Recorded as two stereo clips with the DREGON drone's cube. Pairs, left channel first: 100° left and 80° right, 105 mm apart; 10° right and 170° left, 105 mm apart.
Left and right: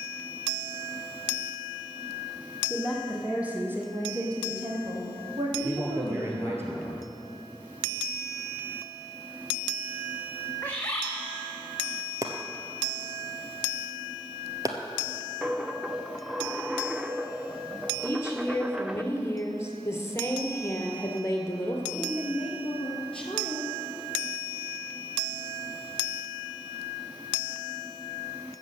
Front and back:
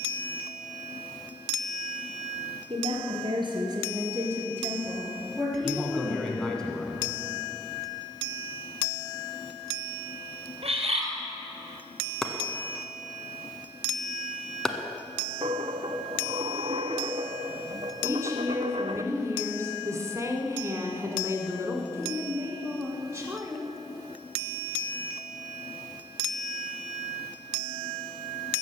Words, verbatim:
He left the Pharisees and went into the temple, where people... He won't go near it, I do. Each year for many years, the same hand had laid the little king and neighborhood child.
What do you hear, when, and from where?
2.7 s a woman speaking: 175° right, 3 m; by 6.6 s 85° right, 4.5 m
5.6 s a man speaking: 85° right, 1.5 m
10.6 s a bird: 175° left, 3 m
12.2 s chopping: 90° right, 1.2 m
15.4 s a dropped coin: 165° right, 0.8 m
18.0 s a woman speaking: 135° left, 1.9 m
21.9 s a woman speaking: 165° left, 1.6 m